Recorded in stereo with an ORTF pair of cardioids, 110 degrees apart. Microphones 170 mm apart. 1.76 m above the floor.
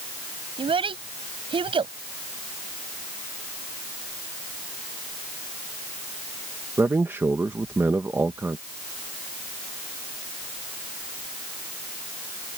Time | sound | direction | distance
0.6 | a child speaking | 30° right | ?
6.8 | a man speaking | 15° right | ?